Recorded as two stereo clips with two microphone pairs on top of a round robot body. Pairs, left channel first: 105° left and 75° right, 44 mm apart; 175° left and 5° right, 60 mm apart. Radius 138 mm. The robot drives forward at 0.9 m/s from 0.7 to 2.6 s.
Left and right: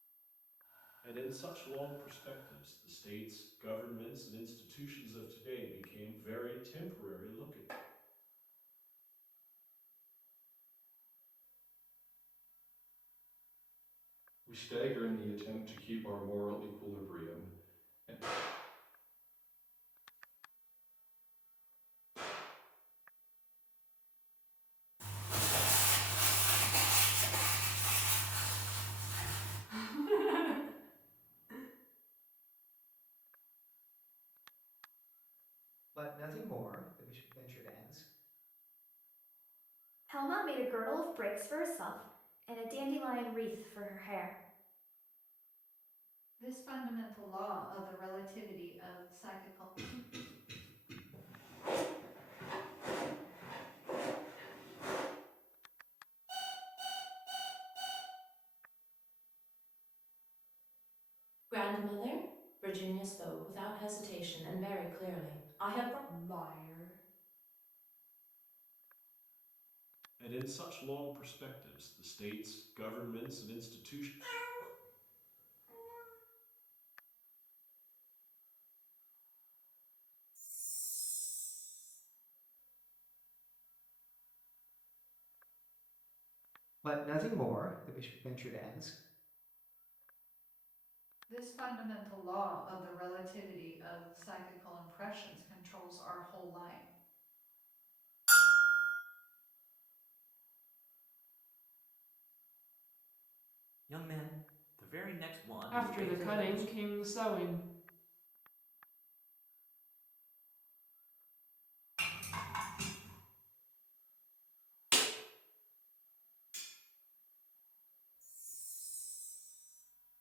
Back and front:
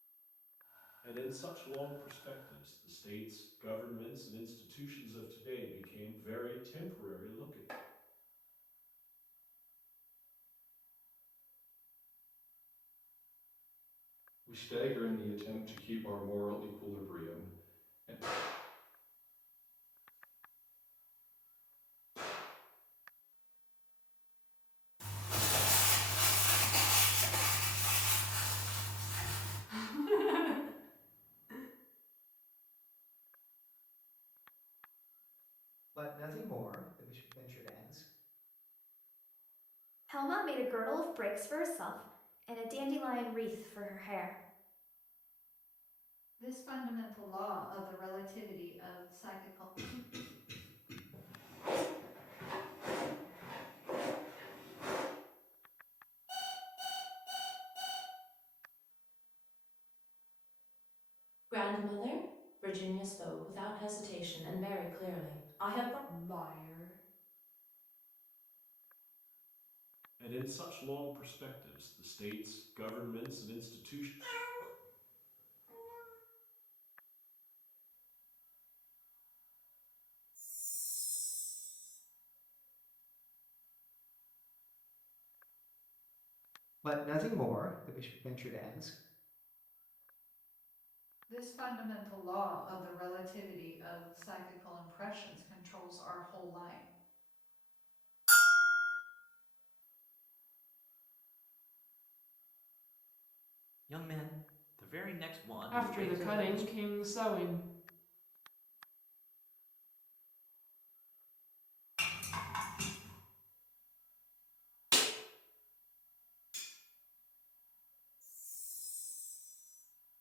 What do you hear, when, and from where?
1.0 s a man speaking: 135° right, 0.7 m; by 7.6 s 170° right, 1.9 m
7.7 s chopping: 100° right, 0.8 m
14.5 s a man speaking: straight behind, 1.9 m
18.2 s a gunshot: 170° right, 0.7 m
25.0 s crumpling: 100° right, 1.4 m
29.7 s laughter: 95° right, 1.7 m
36.0 s a man speaking: 175° right, 1.2 m
40.1 s a woman speaking: 70° right, 0.9 m
46.4 s a woman speaking: straight behind, 1.9 m
49.8 s a cough: 155° right, 1.4 m
51.1 s a drawer: 90° left, 0.5 m
56.3 s an alarm clock: 60° right, 1.5 m
61.5 s a woman speaking: 165° right, 1.9 m
66.1 s a woman speaking: 70° right, 1.5 m
70.2 s a man speaking: straight ahead, 1.0 m
74.2 s a cat meowing: 45° right, 0.6 m
80.3 s a chime: 125° right, 1.1 m
86.8 s a man speaking: 100° left, 0.8 m
91.3 s a woman speaking: 170° left, 1.5 m
98.3 s a bell: straight behind, 1.6 m
103.9 s a man speaking: 70° right, 0.7 m
105.7 s a woman speaking: 50° left, 0.9 m
112.0 s a rattle: 65° right, 1.7 m
114.9 s a snare drum: 25° right, 1.3 m
116.5 s cutlery clinking: 160° left, 1.3 m
118.2 s a chime: 155° right, 0.7 m